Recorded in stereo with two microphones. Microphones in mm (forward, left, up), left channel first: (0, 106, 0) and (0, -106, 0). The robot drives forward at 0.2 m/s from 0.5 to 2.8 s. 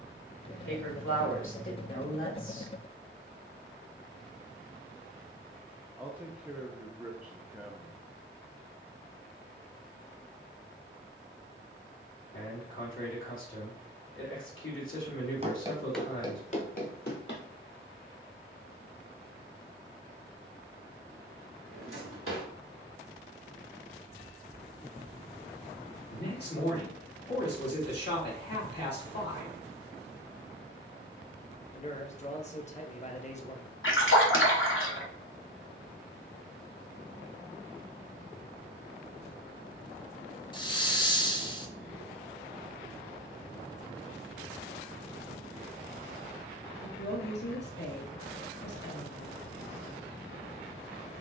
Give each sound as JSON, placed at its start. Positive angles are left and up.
{"t": 0.5, "sound": "a woman speaking", "side_deg": 65, "distance_m": 2.0}
{"t": 6.0, "sound": "a man speaking", "side_deg": -10, "distance_m": 0.5}
{"t": 12.3, "sound": "a man speaking", "side_deg": 70, "distance_m": 2.5}
{"t": 15.4, "sound": "running footsteps", "side_deg": -30, "distance_m": 0.9}
{"t": 21.7, "sound": "a drawer", "side_deg": 85, "distance_m": 1.9}
{"t": 26.1, "sound": "a man speaking", "side_deg": 55, "distance_m": 1.5}
{"t": 31.7, "sound": "a man speaking", "side_deg": 35, "distance_m": 0.7}
{"t": 33.8, "sound": "a splash", "side_deg": 70, "distance_m": 0.9}
{"t": 40.5, "sound": "a hiss", "side_deg": 20, "distance_m": 0.5}
{"t": 46.8, "sound": "a woman speaking", "side_deg": 55, "distance_m": 1.0}